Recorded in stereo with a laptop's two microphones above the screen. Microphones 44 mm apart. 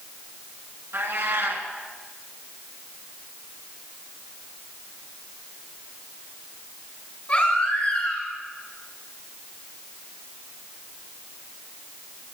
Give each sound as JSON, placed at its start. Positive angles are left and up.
{"t": 0.9, "sound": "a cat meowing", "side_deg": -75, "distance_m": 2.5}
{"t": 7.3, "sound": "a baby crying", "side_deg": 30, "distance_m": 3.5}